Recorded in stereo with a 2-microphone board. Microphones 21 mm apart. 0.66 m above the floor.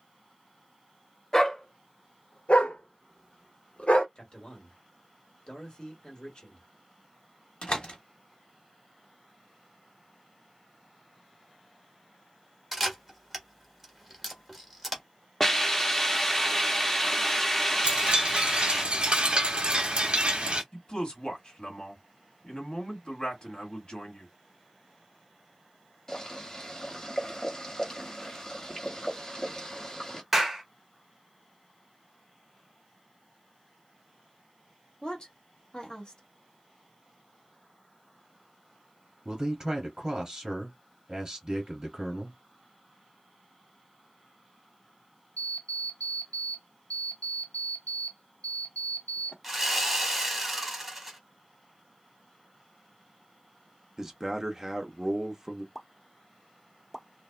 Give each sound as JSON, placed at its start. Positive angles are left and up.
{"t": 1.3, "sound": "a dog barking", "side_deg": 20, "distance_m": 0.9}
{"t": 4.2, "sound": "a man speaking", "side_deg": 45, "distance_m": 1.3}
{"t": 7.6, "sound": "a door slam", "side_deg": 55, "distance_m": 1.0}
{"t": 12.7, "sound": "a camera shutter", "side_deg": 5, "distance_m": 1.1}
{"t": 15.4, "sound": "a hiss", "side_deg": 20, "distance_m": 0.7}
{"t": 17.8, "sound": "a chime", "side_deg": -40, "distance_m": 0.7}
{"t": 20.7, "sound": "a man speaking", "side_deg": 40, "distance_m": 1.6}
{"t": 26.1, "sound": "boiling", "side_deg": 25, "distance_m": 1.1}
{"t": 30.3, "sound": "a clap", "side_deg": -10, "distance_m": 1.0}
{"t": 35.0, "sound": "a woman speaking", "side_deg": 40, "distance_m": 1.5}
{"t": 39.2, "sound": "a man speaking", "side_deg": -25, "distance_m": 1.1}
{"t": 45.4, "sound": "an alarm clock", "side_deg": 70, "distance_m": 0.8}
{"t": 49.4, "sound": "sawing", "side_deg": 0, "distance_m": 1.3}
{"t": 54.0, "sound": "a man speaking", "side_deg": -15, "distance_m": 0.6}
{"t": 55.8, "sound": "a pop", "side_deg": 10, "distance_m": 0.6}